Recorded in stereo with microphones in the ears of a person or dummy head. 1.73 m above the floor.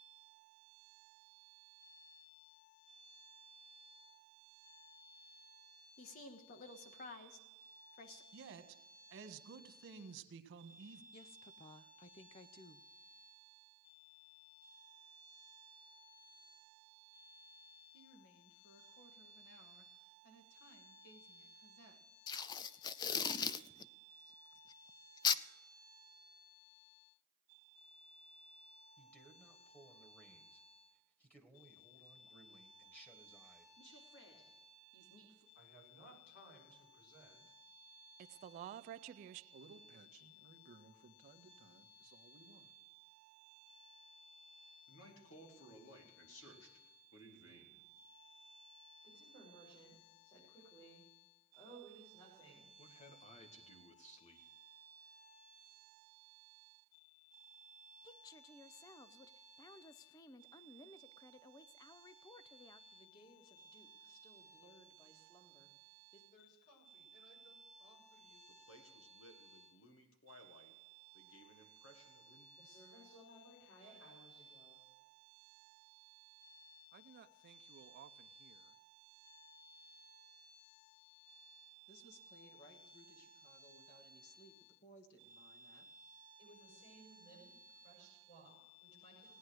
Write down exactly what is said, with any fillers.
He seemed but little surprised, for I st- Yet, as good things become evil... Yes, Papa, I think I do. He remained for a quarter of an hour, and at time gazing at Cosette. He dared not pull on the reins. He could only hold on grimly and shut his eye. Monsieur Fred, he's needful. I have not time to present. It's the law of retribution. A little patching and repairing from time to time is all we want. The knight called for a light and searched, but in vain. The timber merchant said quickly, "Oh, it is nothing." What had I to do with sleep? Picture to yourselves what boundless fame and unlimited credit awaits our report to the out. The gaze of Duke still blurred by slumber. This There's coffee, and I don't offer you. The place was lit with a gloomy twilight that gave an impression of in. The servants will have retired hours ago. I do not think you will often hear. This was played right through to Chicago without any sleep, but the boys didn't mind that. It was the same limp, crushed walk which might have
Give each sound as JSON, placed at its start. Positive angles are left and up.
{"t": 6.0, "sound": "a woman speaking", "side_deg": 50, "distance_m": 1.4}
{"t": 8.3, "sound": "a man speaking", "side_deg": -75, "distance_m": 1.5}
{"t": 11.1, "sound": "a woman speaking", "side_deg": 30, "distance_m": 0.6}
{"t": 17.9, "sound": "a woman speaking", "side_deg": 65, "distance_m": 2.5}
{"t": 22.3, "sound": "tape being pulled", "side_deg": 20, "distance_m": 0.5}
{"t": 29.0, "sound": "a man speaking", "side_deg": 5, "distance_m": 1.9}
{"t": 33.8, "sound": "a woman speaking", "side_deg": 80, "distance_m": 3.0}
{"t": 35.5, "sound": "a man speaking", "side_deg": 65, "distance_m": 6.0}
{"t": 38.2, "sound": "a woman speaking", "side_deg": -40, "distance_m": 0.6}
{"t": 39.5, "sound": "a man speaking", "side_deg": -50, "distance_m": 1.6}
{"t": 44.9, "sound": "a man speaking", "side_deg": 85, "distance_m": 4.0}
{"t": 49.0, "sound": "a woman speaking", "side_deg": 25, "distance_m": 4.5}
{"t": 52.8, "sound": "a man speaking", "side_deg": 40, "distance_m": 1.9}
{"t": 58.0, "sound": "a woman speaking", "side_deg": 20, "distance_m": 0.5}
{"t": 62.9, "sound": "a woman speaking", "side_deg": 30, "distance_m": 2.5}
{"t": 66.3, "sound": "a man speaking", "side_deg": 65, "distance_m": 6.5}
{"t": 68.5, "sound": "a man speaking", "side_deg": 80, "distance_m": 1.8}
{"t": 72.6, "sound": "a woman speaking", "side_deg": 70, "distance_m": 6.5}
{"t": 76.9, "sound": "a man speaking", "side_deg": -60, "distance_m": 0.8}
{"t": 81.9, "sound": "a woman speaking", "side_deg": 60, "distance_m": 2.5}
{"t": 86.4, "sound": "a woman speaking", "side_deg": 40, "distance_m": 8.0}